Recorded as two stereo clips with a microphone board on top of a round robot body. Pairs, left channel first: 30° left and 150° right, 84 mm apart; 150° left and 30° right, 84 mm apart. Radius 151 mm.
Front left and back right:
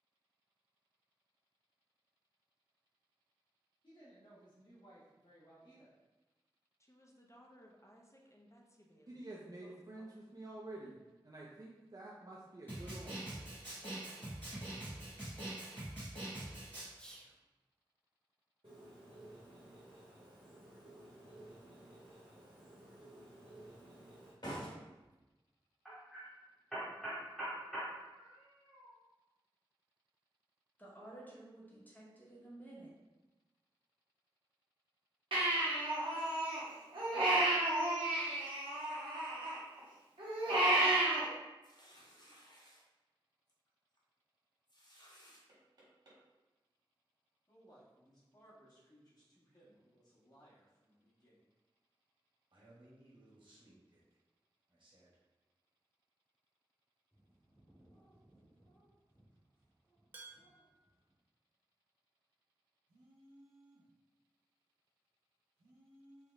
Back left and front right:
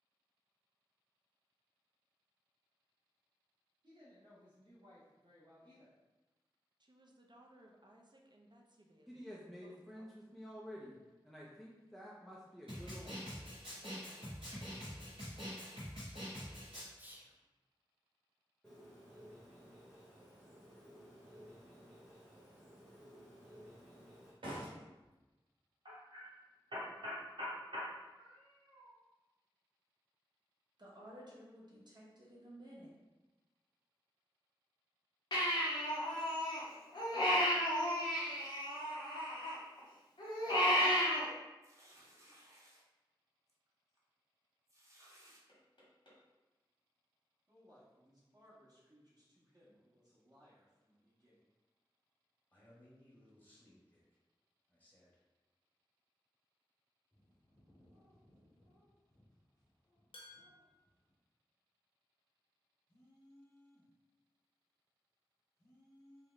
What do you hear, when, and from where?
3.8 s a woman speaking: straight ahead, 1.6 m
6.8 s a woman speaking: 20° right, 0.6 m
9.1 s a man speaking: 120° right, 0.6 m
12.7 s a snare drum: 35° right, 0.7 m
17.0 s whispering: 40° right, 0.8 m
18.6 s a bird: 130° right, 0.6 m
24.4 s a door slam: 10° right, 1.6 m
25.9 s hammering: 60° right, 0.9 m
28.2 s a cat meowing: 130° right, 1.9 m
30.8 s a woman speaking: 35° right, 1.3 m
35.3 s a baby crying: 170° right, 0.7 m
41.6 s tearing paper: 15° left, 0.9 m
45.5 s knocking: 175° left, 1.4 m
47.5 s a man speaking: straight ahead, 1.5 m
52.5 s a man speaking: 140° right, 1.6 m
57.1 s a bird: 80° left, 0.5 m
60.1 s dishes clattering: 140° left, 0.6 m
62.9 s a phone buzzing: 150° right, 0.8 m